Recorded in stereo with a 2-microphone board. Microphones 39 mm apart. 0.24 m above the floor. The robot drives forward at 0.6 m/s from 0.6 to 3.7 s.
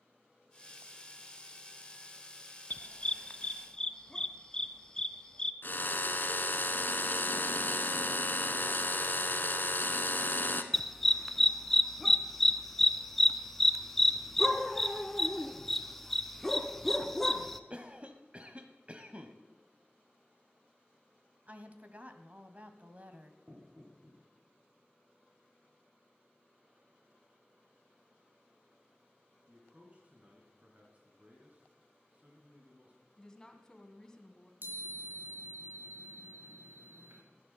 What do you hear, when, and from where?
2.7 s a dog barking: 35° left (ahead or behind), 0.5 m; by 5.5 s 20° left (ahead or behind), 0.8 m
5.6 s a drill: 55° left (ahead or behind), 1.2 m
10.7 s a dog barking: 5° left (ahead or behind), 0.9 m
17.7 s a cough: 30° right (ahead or behind), 1.1 m
21.5 s a woman speaking: 35° right (ahead or behind), 1.3 m
23.5 s knocking: 40° right (ahead or behind), 5 m
29.5 s a man speaking: 35° right (ahead or behind), 3 m
33.2 s a woman speaking: 15° left (ahead or behind), 1.9 m
34.6 s a chime: 55° right (ahead or behind), 4 m